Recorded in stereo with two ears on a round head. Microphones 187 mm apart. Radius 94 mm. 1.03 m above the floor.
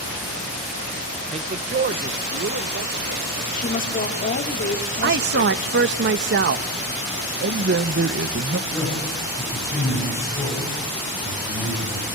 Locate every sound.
1.3 s a man speaking: 25° right (ahead or behind), 0.5 m; by 3.4 s 50° right (ahead or behind), 1.6 m
3.5 s a woman speaking: 40° left (ahead or behind), 2.5 m
5.0 s a woman speaking: 50° right (ahead or behind), 0.9 m
7.4 s a man speaking: 50° right (ahead or behind), 1.1 m
8.7 s a man speaking: 15° left (ahead or behind), 7 m